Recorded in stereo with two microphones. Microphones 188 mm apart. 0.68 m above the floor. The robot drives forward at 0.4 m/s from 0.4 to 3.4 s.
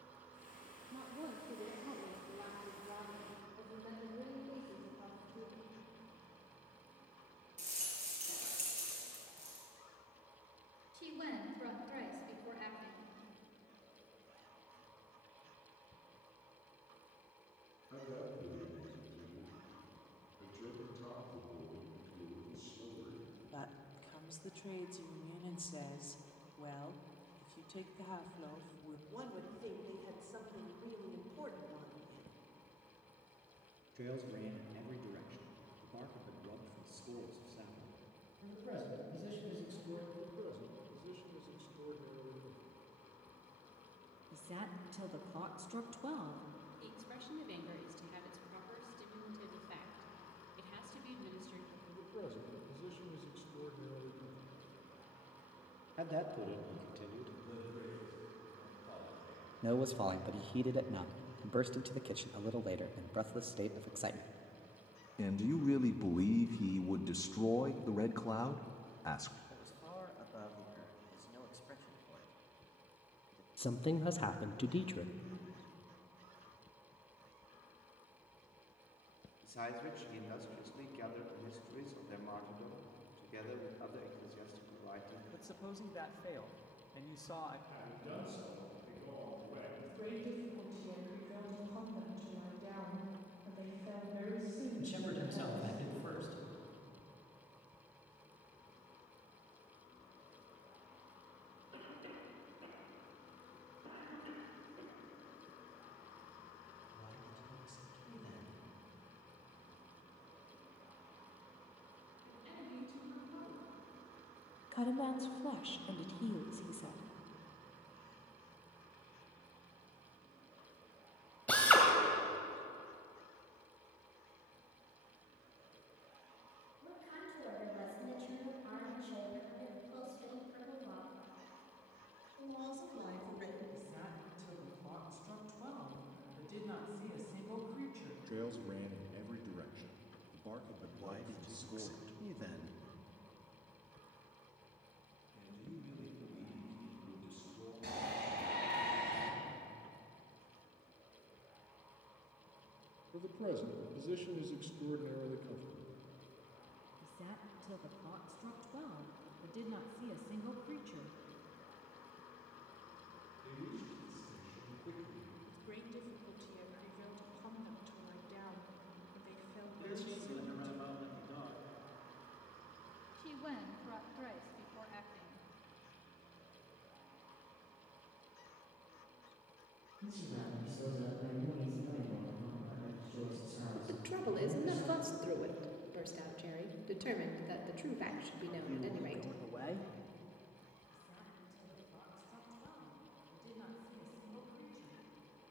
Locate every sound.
0.9 s a woman speaking: 35° right (ahead or behind), 1.2 m; by 5.7 s 20° right (ahead or behind), 2 m
7.6 s a rattle: 40° right (ahead or behind), 5 m
10.9 s a woman speaking: 60° right (ahead or behind), 2.5 m
17.9 s a man speaking: 15° left (ahead or behind), 6 m
23.5 s a woman speaking: 25° left (ahead or behind), 1.0 m
29.1 s a woman speaking: 20° right (ahead or behind), 2 m
34.0 s a man speaking: 55° right (ahead or behind), 1.1 m
38.4 s a man speaking: 40° right (ahead or behind), 4.5 m
40.1 s a man speaking: 45° right (ahead or behind), 1.5 m
44.3 s a woman speaking: 30° right (ahead or behind), 1.1 m
46.8 s a woman speaking: 55° right (ahead or behind), 1.8 m
51.9 s a man speaking: 35° left (ahead or behind), 2 m
56.0 s a man speaking: 50° right (ahead or behind), 1.5 m
57.4 s a man speaking: 20° left (ahead or behind), 4.5 m
59.6 s a man speaking: 30° right (ahead or behind), 0.6 m
65.2 s a man speaking: 20° left (ahead or behind), 0.5 m
69.5 s a man speaking: 15° left (ahead or behind), 1.2 m
73.6 s a woman speaking: 30° left (ahead or behind), 0.5 m
79.4 s a man speaking: 55° left (ahead or behind), 1.7 m
85.3 s a man speaking: 20° left (ahead or behind), 0.8 m
87.7 s a man speaking: 30° right (ahead or behind), 6 m
89.8 s a woman speaking: 20° right (ahead or behind), 2.5 m
94.8 s a man speaking: 45° left (ahead or behind), 3.5 m
101.7 s a cough: 25° right (ahead or behind), 2.5 m
106.9 s a man speaking: 50° left (ahead or behind), 3.5 m
112.2 s a woman speaking: 30° right (ahead or behind), 7 m
114.7 s a woman speaking: 30° left (ahead or behind), 1.1 m
121.5 s a drill: 10° left (ahead or behind), 2.5 m
126.8 s a woman speaking: 30° right (ahead or behind), 6 m
132.4 s a woman speaking: 75° right (ahead or behind), 3.5 m
133.7 s a woman speaking: 15° right (ahead or behind), 3.5 m
138.3 s a man speaking: 25° right (ahead or behind), 1.2 m
140.9 s a man speaking: 15° right (ahead or behind), 1.1 m
145.3 s a man speaking: 5° left (ahead or behind), 5.5 m
147.8 s a shout: 60° right (ahead or behind), 4 m
153.1 s a man speaking: 45° right (ahead or behind), 1.3 m
157.0 s a woman speaking: 35° right (ahead or behind), 0.9 m
163.4 s a man speaking: 35° left (ahead or behind), 2.5 m
165.5 s a woman speaking: 70° left (ahead or behind), 1.8 m
169.8 s a man speaking: 25° left (ahead or behind), 2 m
173.2 s a woman speaking: 5° left (ahead or behind), 1.1 m
180.0 s a man speaking: 40° right (ahead or behind), 6 m
183.8 s a woman speaking: 50° right (ahead or behind), 1.6 m
188.5 s a man speaking: 15° left (ahead or behind), 1.3 m
190.9 s a woman speaking: 20° left (ahead or behind), 3.5 m